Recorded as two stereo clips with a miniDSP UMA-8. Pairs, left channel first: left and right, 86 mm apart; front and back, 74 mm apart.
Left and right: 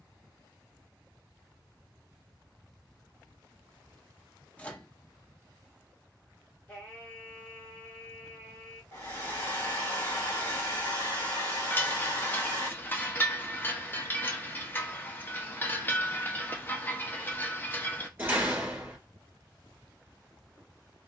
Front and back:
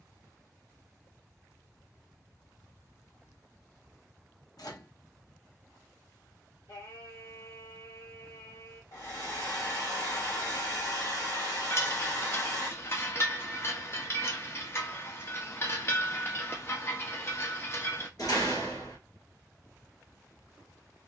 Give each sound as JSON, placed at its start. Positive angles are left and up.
{"t": 4.6, "sound": "a microwave", "azimuth_deg": 20, "distance_m": 0.8}
{"t": 6.7, "sound": "singing", "azimuth_deg": 20, "distance_m": 1.6}
{"t": 8.9, "sound": "a hair dryer", "azimuth_deg": 30, "distance_m": 1.5}
{"t": 11.7, "sound": "a chime", "azimuth_deg": 35, "distance_m": 0.6}
{"t": 18.2, "sound": "a door slam", "azimuth_deg": -20, "distance_m": 1.8}